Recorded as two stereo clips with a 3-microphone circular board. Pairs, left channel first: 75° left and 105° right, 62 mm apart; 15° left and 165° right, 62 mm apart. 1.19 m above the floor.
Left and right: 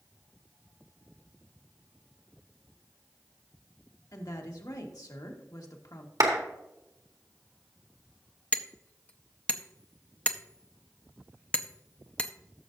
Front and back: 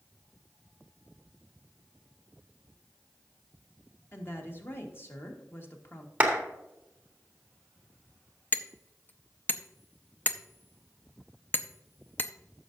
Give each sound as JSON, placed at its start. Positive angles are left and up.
{"t": 4.1, "sound": "a woman speaking", "azimuth_deg": 65, "distance_m": 1.6}
{"t": 6.2, "sound": "a clap", "azimuth_deg": -100, "distance_m": 1.6}
{"t": 8.5, "sound": "hammering", "azimuth_deg": 30, "distance_m": 0.6}